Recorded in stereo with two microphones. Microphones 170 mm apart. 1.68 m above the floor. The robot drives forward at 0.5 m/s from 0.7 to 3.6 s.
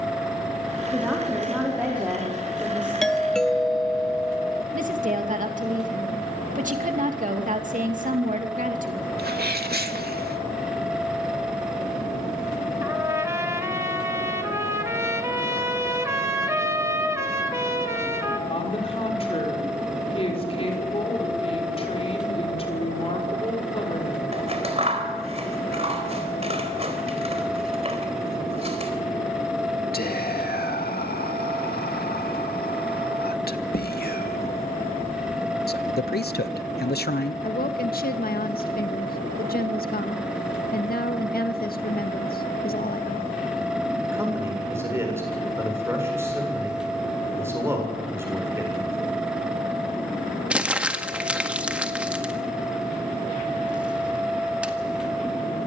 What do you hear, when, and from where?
0.9 s a woman speaking: 10° right (ahead or behind), 4.5 m; by 2.9 s 5° right (ahead or behind), 5.5 m
3.0 s a doorbell: centre (ahead or behind), 0.9 m; by 4.6 s 5° left (ahead or behind), 0.6 m
4.7 s a woman speaking: 50° right (ahead or behind), 2.5 m
9.2 s a sneeze: 75° right (ahead or behind), 2 m
12.8 s a trumpet: 15° right (ahead or behind), 3 m
18.5 s a woman speaking: 35° left (ahead or behind), 5.5 m
24.3 s scissors: 40° right (ahead or behind), 4 m
29.9 s whispering: 75° left (ahead or behind), 2 m
35.7 s a man speaking: 85° left, 1.0 m
37.4 s a woman speaking: 70° left (ahead or behind), 1.7 m
44.0 s a man speaking: 15° right (ahead or behind), 7.5 m
50.5 s crumpling: 10° right (ahead or behind), 1.7 m